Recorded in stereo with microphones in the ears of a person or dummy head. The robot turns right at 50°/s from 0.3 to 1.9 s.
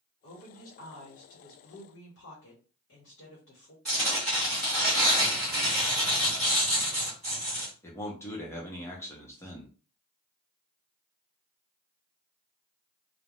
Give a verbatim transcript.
opened his eyes to this blue-green pocket instead of default. It won't do to have any accidents then.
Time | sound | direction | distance
0.2 | a woman speaking | 30° left | 1.0 m
3.9 | tearing paper | 5° left (ahead or behind) | 1.0 m
7.8 | a man speaking | 15° left (ahead or behind) | 0.9 m